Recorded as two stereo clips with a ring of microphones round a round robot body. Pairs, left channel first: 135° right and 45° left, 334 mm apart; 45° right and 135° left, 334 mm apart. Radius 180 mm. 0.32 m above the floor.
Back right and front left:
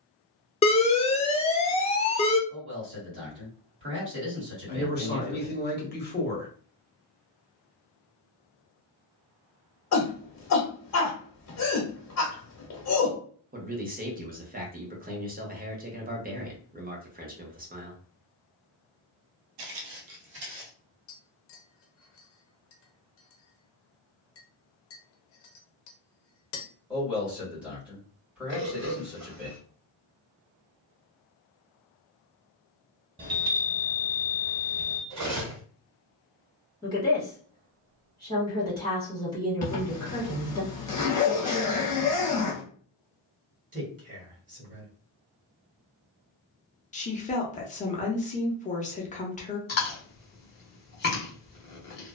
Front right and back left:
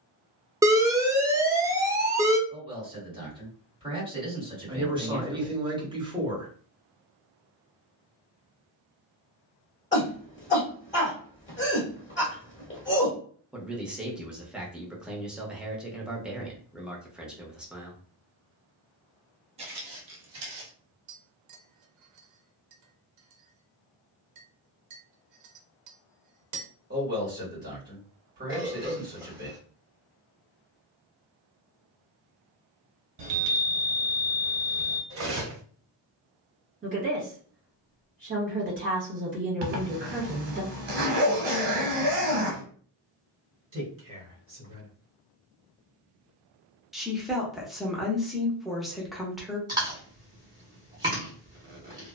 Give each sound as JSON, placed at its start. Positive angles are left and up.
{"t": 0.6, "sound": "an alarm", "azimuth_deg": -160, "distance_m": 0.6}
{"t": 2.5, "sound": "a man speaking", "azimuth_deg": 70, "distance_m": 1.9}
{"t": 4.7, "sound": "a man speaking", "azimuth_deg": -160, "distance_m": 1.1}
{"t": 9.9, "sound": "a shout", "azimuth_deg": -105, "distance_m": 1.0}
{"t": 13.5, "sound": "a man speaking", "azimuth_deg": 50, "distance_m": 0.9}
{"t": 19.6, "sound": "footsteps", "azimuth_deg": 60, "distance_m": 0.7}
{"t": 21.1, "sound": "tapping", "azimuth_deg": 175, "distance_m": 0.6}
{"t": 26.9, "sound": "a man speaking", "azimuth_deg": 130, "distance_m": 1.5}
{"t": 28.5, "sound": "a bird", "azimuth_deg": 60, "distance_m": 1.7}
{"t": 33.2, "sound": "a chime", "azimuth_deg": 120, "distance_m": 1.1}
{"t": 35.1, "sound": "cutlery clinking", "azimuth_deg": 85, "distance_m": 1.2}
{"t": 36.8, "sound": "a woman speaking", "azimuth_deg": 165, "distance_m": 1.5}
{"t": 39.6, "sound": "a zipper", "azimuth_deg": 145, "distance_m": 0.9}
{"t": 43.7, "sound": "a man speaking", "azimuth_deg": 100, "distance_m": 1.7}
{"t": 46.9, "sound": "a woman speaking", "azimuth_deg": -135, "distance_m": 0.8}
{"t": 49.7, "sound": "chewing", "azimuth_deg": -155, "distance_m": 1.4}